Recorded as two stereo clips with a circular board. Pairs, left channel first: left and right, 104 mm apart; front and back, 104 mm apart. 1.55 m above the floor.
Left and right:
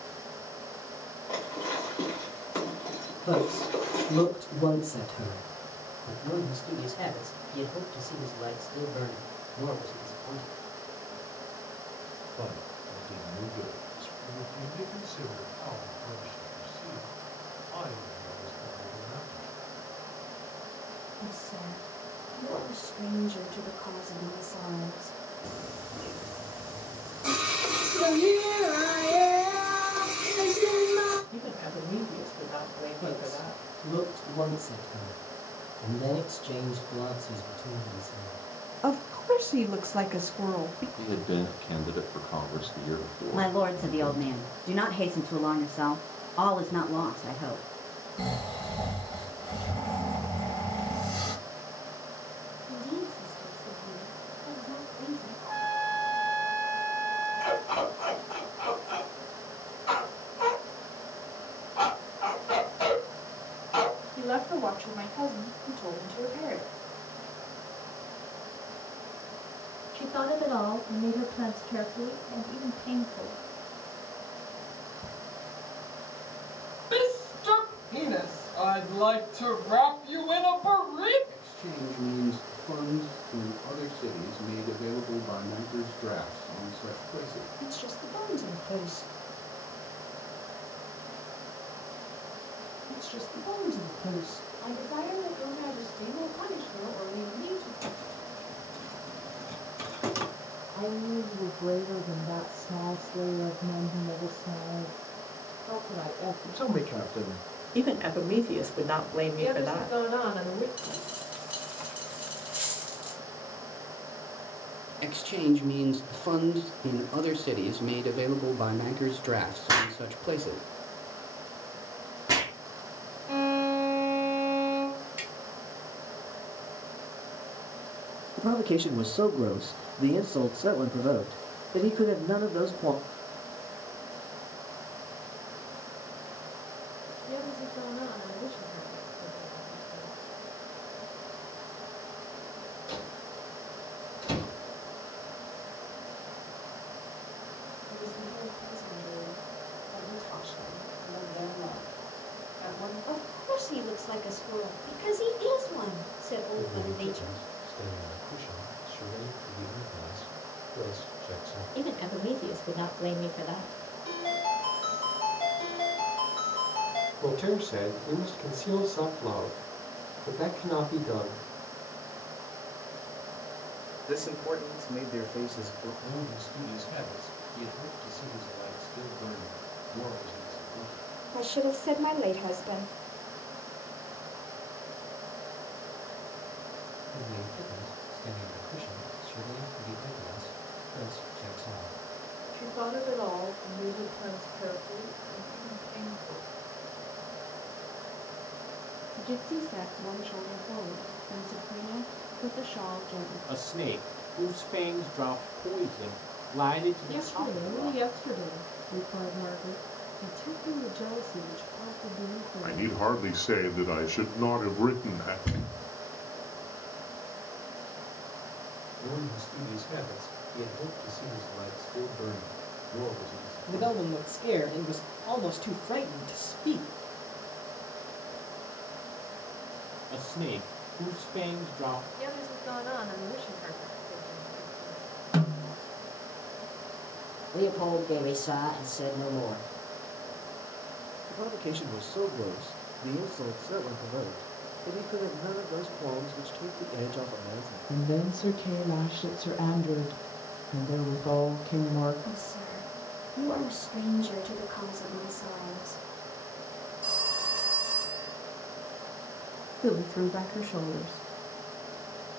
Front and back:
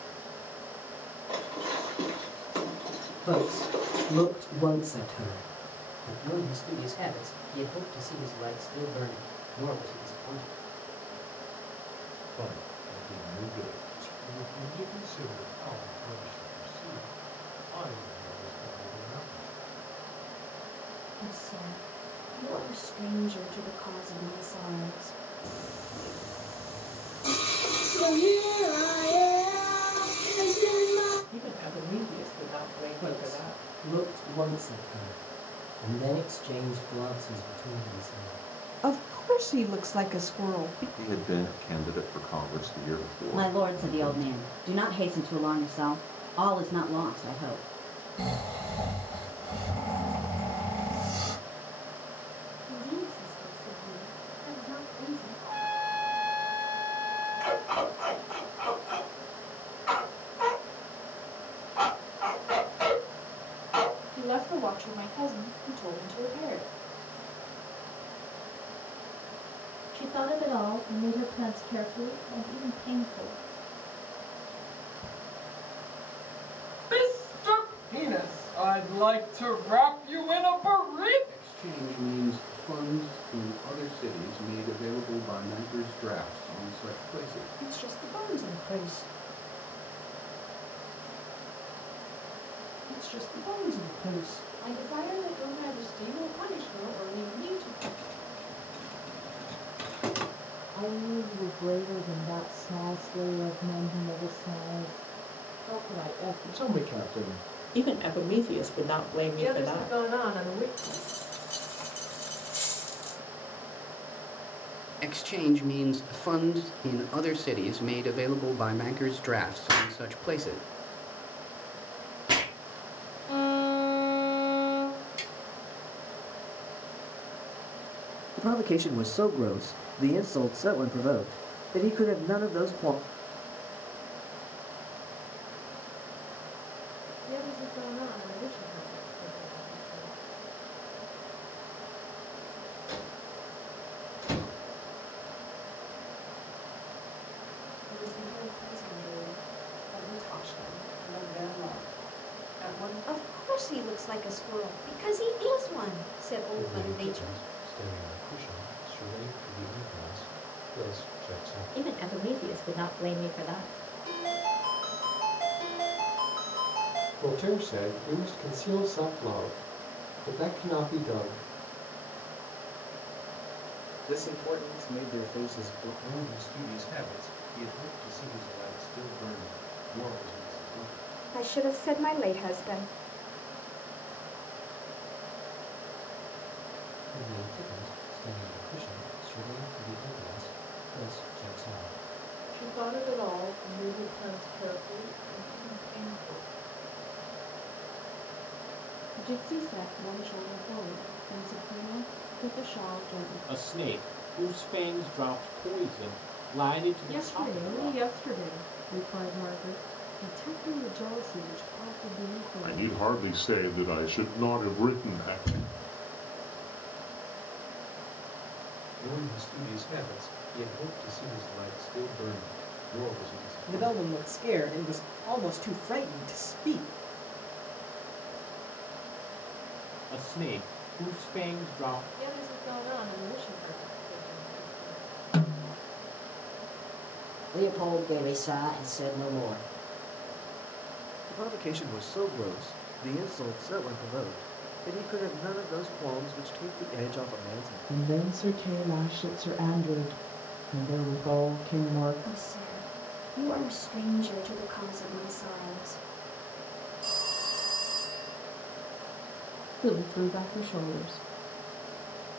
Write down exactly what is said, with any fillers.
Hugs looked once at her. With knowing her studious habits, he had hoped to see his light still burning, nor was he disappointed. But at the new days, it may be considered how the purpose of pursuit, I was what I remember. Yes, sir. You are a stranger to the cause of my sorrows. So here I am, and in my... You don't have the neatness without waiting for that. Looked once at her, and then exchanged glances between themselves. Of course he looks like a squirrel. He had been a candidate for Congress the year before. My lord, said the old man, do not hasten to alarm yourself. All is not lost, I hope. He left the watch with my cousin, who told him to repair it. She thought of it all and made her plans carefully and even painfully. Mister Penis, I'd like to wrap you in a burrito. Exchange means funds in other cities made available by bankers' drafts on such places. It's just the bonds in place. It's just the bones in the place. I desire that your majesty will punish her or leave me to... I knew you were greater than that small slayer of men who never smiles. How could I ever... Tell me, Captain. Even Epimetheus would not blame me for that. What's going on on a week? Exchange means funds in other cities made available by bankers' drafts in such places. The provocation was so gross, the insult so unprovoked, that he could have none of those qualities. What is it going on? I wish It was the whole place one day that we touched him, and then very well. That one? Of course he looks like a squirrel, because he is one, said old Mother Nature. Standing on a cushion, surveying through the eyeglass. Yes, checks out. Even Epimetheus would not blame me for that. Voltaire said we must conceal self-love, but that cannot be done. This importance made their faces look known his studious habits. He had hoped to see his light still burning, nor was he disappointed. I should have said my late husband. Vivian Tippins, standing on a cushion, surveying through the eyeglass. Yes, checks out. She thought of it all and made her plans carefully and even painfully. The gypsy stepped one shoulder forward, then Suprema put the shawl gently. A snake, whose fangs dropped poison, glided to the yesterday, top of the rock. Yesterday, replied Margaret, detecting the jealousy which prompted the inquiry. I need hardly say that I should not have written that. Knowing his studious habits, he had hoped to see his light still burning, nor was he disappointed. The Belden looked scared and was almost too frightened to speak. A snake, whose fangs dropped... Yeah, this is going on on a wishing carpet, said John. Leopold gave a sigh and said no more. The provocation was so gross, the insult so unprovoked, that he could have none of those qualms which take the edge off a man's mind. And then Sir Kay lashed at Sir Andred, and therewithal King Mark. Oh, sir, you are a stranger to the cause of my sorrows. Lily threw back her shoulders.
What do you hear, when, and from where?
1.3 s dishes clattering: 145° left, 2 m
3.3 s a man speaking: 75° left, 1.9 m
6.2 s a man speaking: 135° left, 3 m
12.4 s a man speaking: 120° right, 0.9 m
14.2 s a man speaking: straight behind, 1.8 m
21.2 s a woman speaking: 140° left, 2.5 m
25.4 s singing: 10° right, 0.9 m
31.3 s a woman speaking: 150° left, 1.8 m
33.0 s a man speaking: 115° left, 1.5 m
38.8 s a woman speaking: 140° right, 0.6 m
41.0 s a man speaking: 55° left, 0.6 m
43.3 s a woman speaking: 160° left, 0.5 m
48.2 s snoring: 140° left, 2.5 m
52.7 s a woman speaking: 105° left, 2.5 m
55.4 s a trumpet: 145° right, 1.7 m
57.4 s a dog barking: 90° left, 2.5 m
64.2 s a woman speaking: 165° right, 1.5 m
69.9 s a woman speaking: 165° left, 2.0 m
75.0 s footsteps: 20° right, 1.9 m
76.9 s a shout: 110° left, 1.6 m
81.3 s a man speaking: 105° left, 0.9 m
87.6 s a man speaking: 75° left, 0.9 m
92.9 s a man speaking: 115° left, 1.3 m
94.6 s a woman speaking: 135° left, 2.5 m
97.8 s a thud: 120° right, 1.2 m
100.8 s a woman speaking: 130° right, 1.0 m
106.4 s a man speaking: 165° left, 1.1 m
107.8 s a woman speaking: 20° right, 0.8 m
109.4 s a woman speaking: 85° left, 1.4 m
110.8 s a dropped coin: 30° right, 1.1 m
115.0 s a man speaking: 90° right, 0.5 m
119.7 s an explosion: 140° right, 0.8 m
123.3 s a violin: 35° right, 0.7 m
125.2 s tapping: 150° right, 1.4 m
128.4 s a man speaking: 120° right, 0.5 m
137.3 s a woman speaking: 130° left, 2.5 m
142.9 s a microwave: 130° right, 1.4 m
147.9 s a woman speaking: 95° left, 2.5 m
153.1 s a woman speaking: 85° left, 1.0 m
156.6 s a man speaking: 135° left, 3 m
161.8 s a woman speaking: 105° left, 1.2 m
164.1 s a ringtone: 120° left, 2.5 m
167.2 s a man speaking: 170° left, 1.7 m
174.1 s a man speaking: 5° right, 0.9 m
176.0 s a man speaking: 80° left, 1.9 m
181.3 s a woman speaking: 70° right, 0.6 m
187.1 s a man speaking: 170° right, 1.7 m
192.5 s a woman speaking: 145° right, 1.4 m
199.2 s a woman speaking: 5° right, 0.6 m
203.5 s a man speaking: 140° right, 0.7 m
207.1 s a woman speaking: 85° left, 2.5 m
212.6 s a man speaking: 35° left, 0.6 m
215.4 s a thud: 20° left, 1.7 m
219.0 s a man speaking: 140° left, 2.5 m
223.7 s a man speaking: 120° left, 0.8 m
230.1 s a man speaking: 70° right, 0.5 m
232.2 s a woman speaking: 170° left, 1.1 m
235.3 s a snare drum: 40° right, 0.9 m
237.5 s a man speaking: 130° left, 0.9 m
241.3 s a man speaking: 90° right, 0.5 m
247.9 s a woman speaking: 135° left, 0.8 m
252.2 s a woman speaking: 130° left, 3 m
257.0 s a phone ringing: 160° right, 1.0 m
259.8 s a woman speaking: 30° left, 0.5 m